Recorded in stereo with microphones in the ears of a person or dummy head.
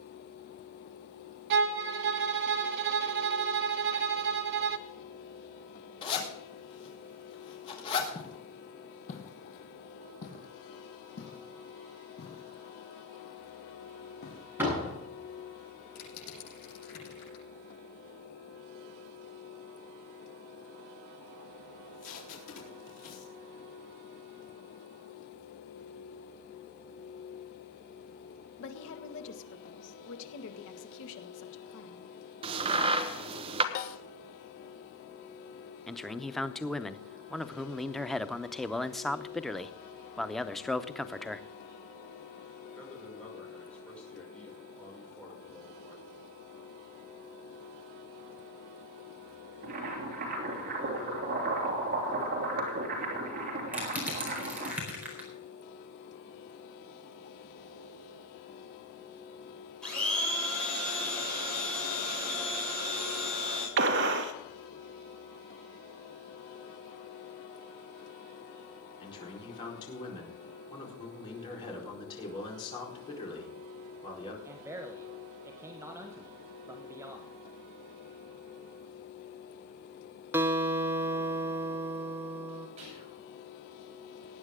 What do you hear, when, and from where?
1.5 s a violin: 65° right (ahead or behind), 0.6 m
6.0 s a zipper: 30° left (ahead or behind), 3 m
8.2 s footsteps: 25° left (ahead or behind), 2 m; by 14.4 s 70° left (ahead or behind), 5.5 m
14.6 s a door slam: 15° right (ahead or behind), 7.5 m
15.9 s crushing: 60° left (ahead or behind), 8.5 m
21.8 s tape being pulled: 45° left (ahead or behind), 3.5 m
28.6 s a woman speaking: 70° left (ahead or behind), 1.8 m
32.4 s a crack: 35° right (ahead or behind), 1.0 m
33.8 s a snare drum: 60° left (ahead or behind), 1.7 m
35.9 s a man speaking: 5° left (ahead or behind), 0.6 m
42.7 s a man speaking: 5° left (ahead or behind), 6 m
49.6 s boiling: 55° right (ahead or behind), 3 m
53.7 s crushing: 10° right (ahead or behind), 4 m
59.8 s a blender: centre (ahead or behind), 7 m
63.8 s a gunshot: 70° right (ahead or behind), 1.2 m
69.0 s a man speaking: 25° left (ahead or behind), 4 m
74.5 s a man speaking: 20° right (ahead or behind), 1.1 m
80.3 s a guitar: 15° right (ahead or behind), 1.2 m
82.8 s whispering: 40° right (ahead or behind), 9 m